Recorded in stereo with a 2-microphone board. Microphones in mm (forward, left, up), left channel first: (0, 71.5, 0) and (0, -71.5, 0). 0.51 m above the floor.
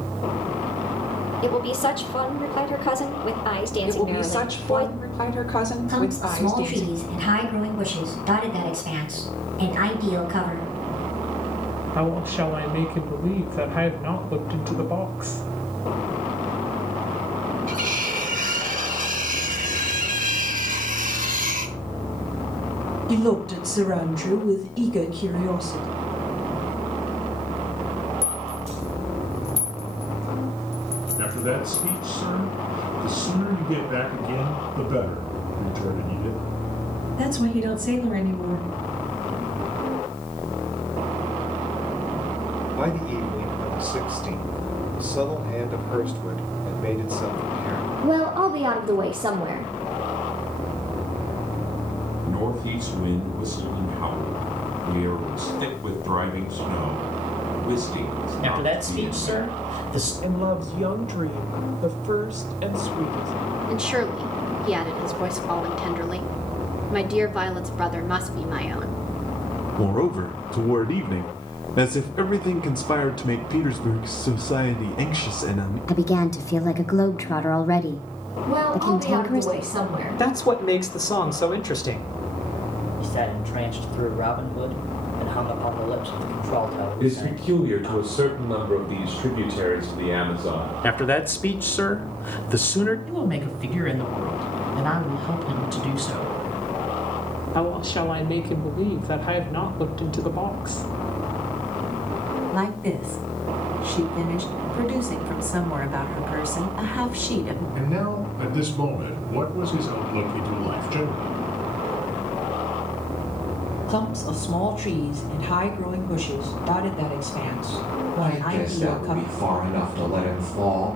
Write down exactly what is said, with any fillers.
It will be such fun, replied her cousin, with eyes dancing merrily. It will be such fun, replied her cousin, with eyes small dancing. Trees and high-growing bushes dotted that expanse, an ideal cover. How shall I make him believe that I have not looked into the box? He looked at Sir Andrew with eager curiosity. After that speech, sir, the sooner you get back again, the better, retorted Edith. That's why you don't sailor anymore. By the evening of the sixteenth, the subtle hand of Hurstwood had made itself apparent. Well, I'll be out of the way somewhere. Northeast wind whistled and howled. The air was thick with driving snow. Whistling was not After that speech, sir, the and love's young dream, the first and sweetest. And surely, he added, his voice falling tenderly, my dear Violet's brother must be my own. Moreover, toward evening, as if everything conspired to make Petersburg society anxious and un- I began to feel like a globetrotter already. Well, the I'll be out of the way somewhere. That's what makes the song so interesting. He sat entranced through Robin Hood and hung upon the lips of the contralto. It is peculiar to a certain number of these tributaries to the Amazon. After that speech, sir, the sooner he will make a figure in the world, and I will help him to do so. How shall I make him believe that I have not looked into the box? Like this. She finished, producing from somewhere about her person a half sheet of... And now, at this moment, what was his outlook into life generally? Clumps of small trees and high-growing bushes dotted that expanse. I guess that would be far enough to let him fall.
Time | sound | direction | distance
1.4 | a woman speaking | 40° left (ahead or behind) | 1.4 m
3.9 | a woman speaking | 30° left (ahead or behind) | 1.7 m
5.9 | a woman speaking | 75° right (ahead or behind) | 4.5 m
11.9 | a woman speaking | 15° right (ahead or behind) | 1.9 m
17.7 | cutlery clinking | 70° right (ahead or behind) | 0.8 m
23.1 | a woman speaking | 30° right (ahead or behind) | 2.5 m
28.2 | a rattle | 50° right (ahead or behind) | 2.5 m
31.2 | a man speaking | 35° right (ahead or behind) | 5.5 m
37.2 | a woman speaking | 75° right (ahead or behind) | 3.5 m
42.8 | a man speaking | 10° right (ahead or behind) | 1.9 m
48.0 | a woman speaking | 35° right (ahead or behind) | 1.0 m
52.2 | a man speaking | 35° right (ahead or behind) | 5 m
58.4 | a man speaking | 60° right (ahead or behind) | 2 m
60.2 | a woman speaking | 55° right (ahead or behind) | 1.4 m
63.7 | a woman speaking | 5° right (ahead or behind) | 1.1 m
69.8 | a man speaking | 30° left (ahead or behind) | 0.8 m
75.9 | a woman speaking | 20° left (ahead or behind) | 0.8 m
78.5 | a woman speaking | 40° right (ahead or behind) | 6.5 m
80.2 | a man speaking | 25° left (ahead or behind) | 1.1 m
83.0 | a man speaking | 50° left (ahead or behind) | 1.6 m
87.0 | a man speaking | 35° right (ahead or behind) | 2 m
90.8 | a man speaking | 15° left (ahead or behind) | 0.9 m
93.1 | a woman speaking | centre (ahead or behind) | 3.5 m
97.5 | a woman speaking | 30° left (ahead or behind) | 1.2 m
102.5 | a woman speaking | 15° right (ahead or behind) | 2.5 m
107.8 | a man speaking | 35° right (ahead or behind) | 3.5 m
113.9 | a woman speaking | 45° left (ahead or behind) | 2.0 m
118.2 | a man speaking | 75° right (ahead or behind) | 6.5 m